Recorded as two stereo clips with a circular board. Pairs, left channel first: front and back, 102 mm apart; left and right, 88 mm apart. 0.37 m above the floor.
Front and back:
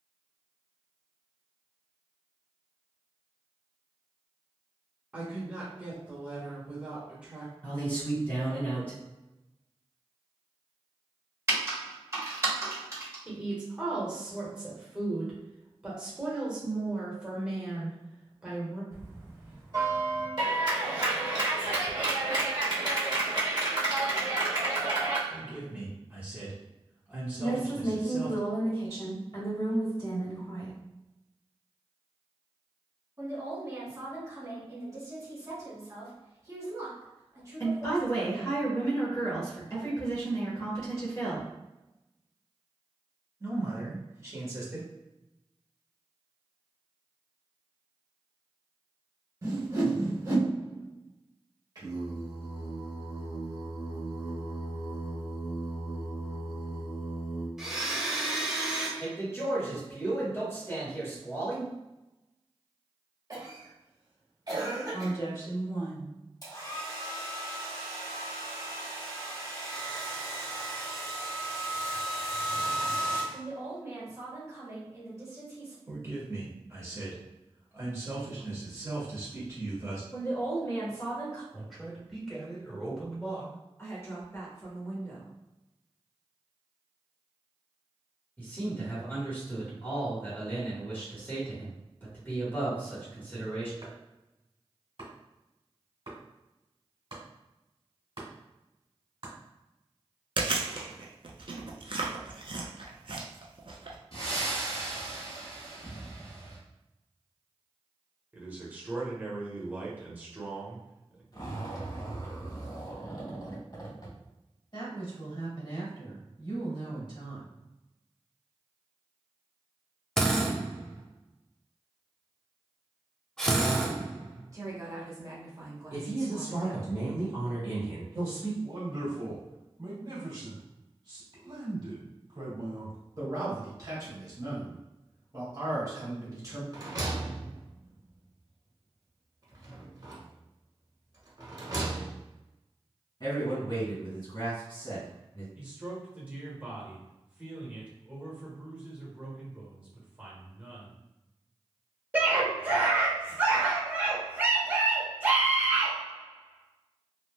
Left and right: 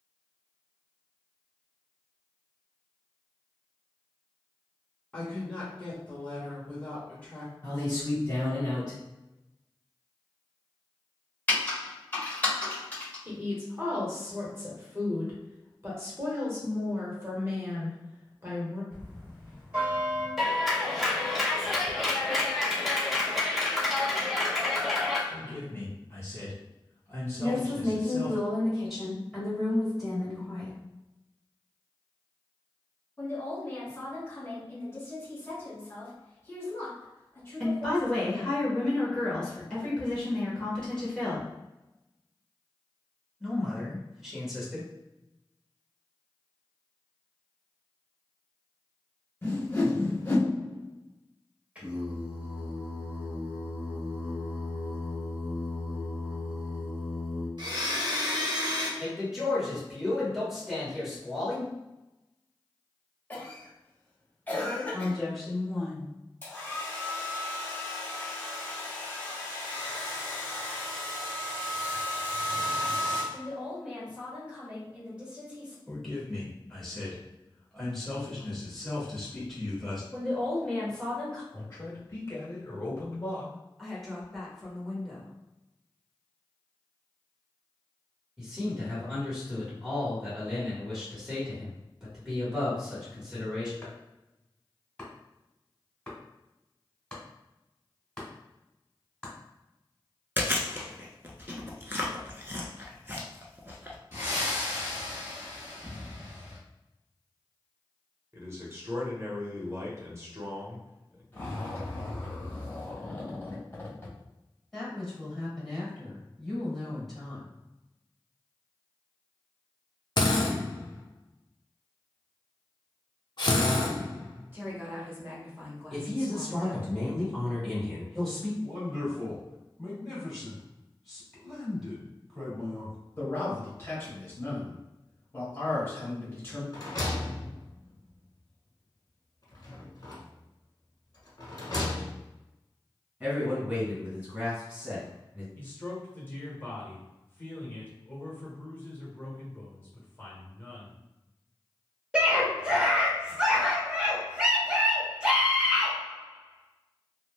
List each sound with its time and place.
5.1 s a woman speaking: 135° left, 0.8 m
7.6 s a man speaking: 55° left, 1.5 m
11.5 s typing on a keyboard: 150° left, 1.6 m
13.2 s a woman speaking: 110° right, 1.1 m
18.9 s a bell: 155° right, 1.7 m
20.4 s a clap: straight behind, 1.2 m
25.3 s a man speaking: 120° left, 1.6 m
27.4 s a woman speaking: straight ahead, 1.9 m
33.2 s a woman speaking: 140° left, 1.7 m
37.6 s a woman speaking: 20° left, 1.0 m
43.4 s a man speaking: 170° right, 1.0 m
49.4 s a whoosh: 145° left, 1.9 m
51.8 s singing: 160° right, 1.1 m
57.6 s a blender: 95° right, 0.7 m
59.0 s a man speaking: 5° right, 1.2 m
63.3 s a cough: 150° left, 1.3 m
64.9 s a woman speaking: 5° left, 1.8 m
66.4 s a hair dryer: 30° left, 1.9 m
73.3 s a woman speaking: 155° right, 1.5 m
75.9 s a man speaking: 170° left, 1.4 m
80.1 s a woman speaking: 20° left, 1.0 m
81.5 s a man speaking: 90° left, 1.3 m
83.8 s a woman speaking: straight ahead, 1.0 m
88.4 s a man speaking: 20° right, 1.3 m
93.8 s chopping: 165° left, 1.6 m
100.4 s chewing: 150° right, 0.6 m
104.1 s breathing: 30° right, 1.3 m
108.3 s a man speaking: 120° right, 0.9 m
111.3 s a zipper: 30° left, 1.9 m
114.7 s a woman speaking: straight ahead, 1.7 m
120.2 s a drill: 85° left, 0.7 m
124.5 s a woman speaking: 145° right, 1.1 m
125.9 s a woman speaking: 170° left, 1.1 m
128.6 s a man speaking: straight behind, 1.5 m
133.2 s a man speaking: 140° left, 1.6 m
136.7 s a rattle: 135° left, 0.9 m
143.2 s a man speaking: 20° right, 2.0 m
145.6 s a man speaking: 120° left, 1.2 m
152.1 s a scream: 150° right, 0.9 m